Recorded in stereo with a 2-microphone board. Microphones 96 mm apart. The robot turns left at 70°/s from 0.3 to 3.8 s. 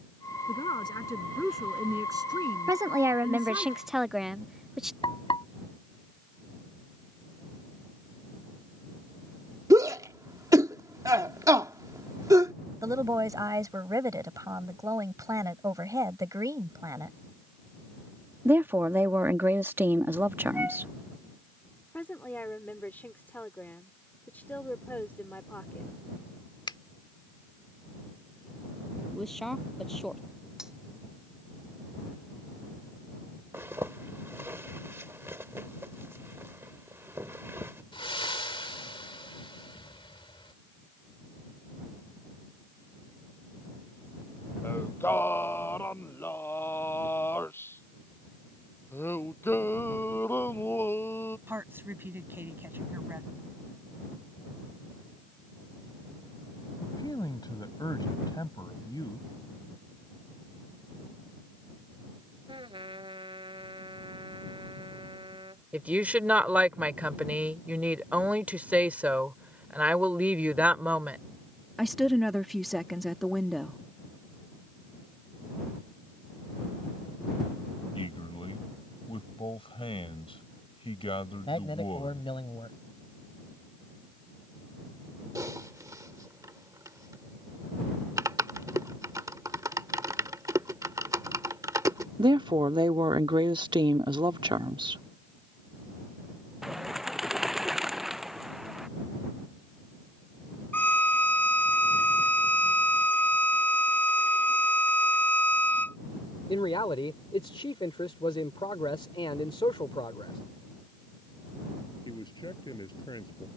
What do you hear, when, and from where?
0.5 s a woman speaking: 75° left; by 3.7 s 145° right
2.7 s a woman speaking: 95° right; by 4.9 s 175° right
5.0 s frying: 60° left (ahead or behind)
9.7 s a shout: 35° right (ahead or behind)
12.8 s a woman speaking: 35° right (ahead or behind)
18.4 s a woman speaking: 25° right (ahead or behind)
20.5 s a flute: 20° right (ahead or behind)
21.9 s a woman speaking: 20° left (ahead or behind)
26.7 s a finger snap: 55° left (ahead or behind)
29.1 s a woman speaking: 5° left (ahead or behind)
30.6 s cutlery clinking: 5° right (ahead or behind)
33.5 s a zipper: 25° right (ahead or behind)
37.9 s breathing: 65° left (ahead or behind)
44.6 s singing: 25° left (ahead or behind)
51.5 s a woman speaking: 25° right (ahead or behind)
56.8 s a man speaking: 45° left (ahead or behind)
62.5 s a trumpet: 65° right (ahead or behind)
65.7 s a woman speaking: 15° right (ahead or behind)
71.8 s a woman speaking: centre (ahead or behind)
78.0 s a man speaking: 75° left (ahead or behind)
81.5 s a man speaking: 70° left (ahead or behind)
85.3 s typing on a keyboard: 35° right (ahead or behind)
92.2 s a woman speaking: 55° right (ahead or behind)
96.6 s a bird: 5° right (ahead or behind)
100.7 s a violin: 20° left (ahead or behind)
106.5 s a man speaking: 70° left (ahead or behind)
112.0 s a man speaking: 50° left (ahead or behind)